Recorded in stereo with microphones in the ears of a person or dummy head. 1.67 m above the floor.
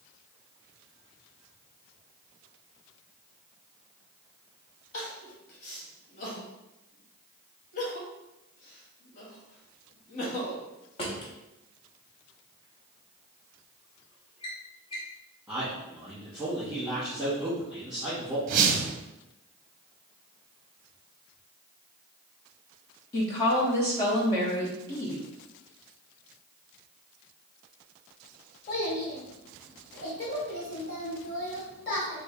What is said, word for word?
I don't mind, if only he lashes out openly in the sight of all people. He called this felon Mary Eve. Hola, mira. Estamos presentando un nuevo pájaro.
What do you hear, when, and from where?
4.9 s crying: 45° left (ahead or behind), 1.1 m
11.0 s a drawer: 30° left (ahead or behind), 0.9 m
15.5 s a man speaking: 5° right (ahead or behind), 1.7 m
18.5 s a whoosh: 45° right (ahead or behind), 0.6 m
23.1 s a woman speaking: 15° left (ahead or behind), 0.6 m
28.7 s a child speaking: 45° left (ahead or behind), 1.1 m